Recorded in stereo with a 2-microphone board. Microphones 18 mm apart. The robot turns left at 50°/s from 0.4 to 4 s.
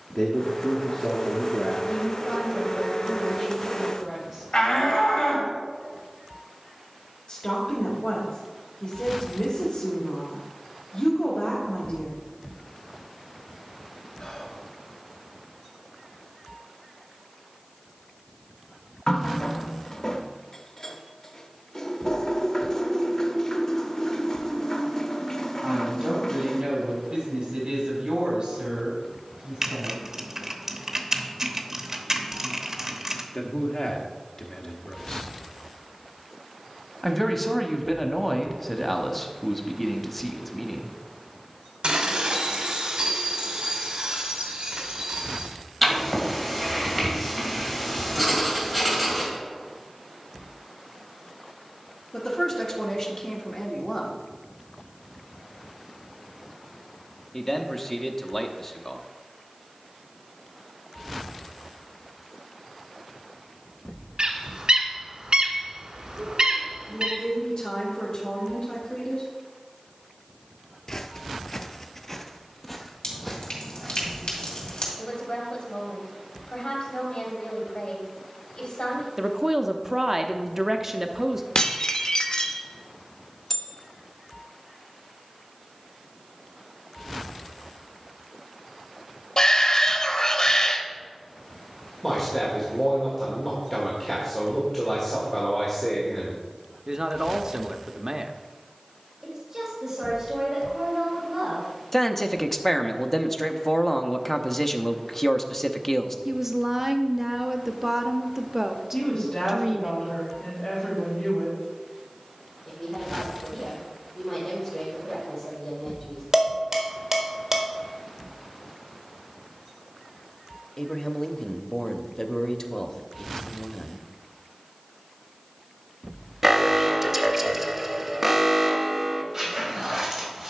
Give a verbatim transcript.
David, prove yourself on the ground. When you find the Lord, you worship deliverance. Ah! Stop him at once. He said to Missus Suleiman, you go back, my dear. I don't really know what business it is of yours, sir, he said. Then who had? Demanded Rose. I'm very sorry you've been annoyed, said Alice, who was beginning to see its meaning. But the first explanation came from Andy Lum. He then proceeded to light the cigar. Will you give me time for atonement, I pleaded. It was a breathless moment. Perhaps no man really prayed. If some... The recoils of pride in the direction opposed... My staff is long enough to knock down a cat, so look to thyself, fellow, I say again. It is not at all similar for the mayor. It's just the sort of story that Cornwell would love. Scientific experiment will demonstrate before long what composition will cure specific ills. He was lying now at the bottom of the boat. He was doubting about her, and everyone knew it. If we had a bicycle here, we might demonstrate the correctness of the entries. Abraham Lincoln, born February twelfth, eighteen oh nine.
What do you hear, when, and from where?
0.1 s a man speaking: 135° left, 1.1 m; by 1.8 s 70° left, 1.1 m
1.9 s a woman speaking: 100° left, 3.5 m; by 4.4 s 10° right, 3.5 m
4.5 s a shout: 75° left (ahead or behind), 3 m
7.3 s a woman speaking: 70° left (ahead or behind), 1.9 m
14.2 s whispering: 65° left (ahead or behind), 3.5 m
19.1 s a running tap: 35° left (ahead or behind), 0.7 m
25.6 s a woman speaking: 60° right (ahead or behind), 4.5 m
29.6 s typing on a keyboard: 30° right (ahead or behind), 0.8 m
33.3 s a man speaking: 45° left (ahead or behind), 1.3 m
37.0 s a man speaking: 5° left (ahead or behind), 0.9 m
41.8 s dishes clattering: 75° right (ahead or behind), 1.5 m
45.8 s writing: 10° left (ahead or behind), 2.5 m
52.1 s a woman speaking: 30° left (ahead or behind), 1.6 m
57.3 s a man speaking: 20° left (ahead or behind), 0.7 m
64.2 s a bird: 70° right (ahead or behind), 1.2 m
66.9 s a woman speaking: 60° left (ahead or behind), 1.9 m
70.9 s footsteps: 35° left (ahead or behind), 0.7 m; by 74.0 s 5° left (ahead or behind), 1.6 m
73.0 s dripping: 70° left (ahead or behind), 2.5 m
75.0 s a woman speaking: 75° left (ahead or behind), 3 m
79.2 s a woman speaking: 20° right (ahead or behind), 0.5 m
81.5 s dishes clattering: 55° left (ahead or behind), 0.9 m
83.5 s a bell: 25° left (ahead or behind), 0.7 m
89.4 s a shout: 45° left (ahead or behind), 1.0 m
92.0 s a man speaking: 15° left (ahead or behind), 1.6 m
96.9 s a man speaking: 40° right (ahead or behind), 0.6 m
99.2 s a woman speaking: 20° right (ahead or behind), 2.5 m
101.9 s a man speaking: 20° left (ahead or behind), 0.6 m
106.2 s a woman speaking: 20° right (ahead or behind), 0.6 m
108.9 s a woman speaking: 60° left (ahead or behind), 3.5 m
112.7 s a woman speaking: 10° left (ahead or behind), 2.5 m
116.3 s dishes clattering: 25° right (ahead or behind), 1.6 m
120.8 s a man speaking: 30° left (ahead or behind), 0.8 m
126.4 s an alarm: 20° right (ahead or behind), 0.7 m
129.3 s a zipper: 20° right (ahead or behind), 3 m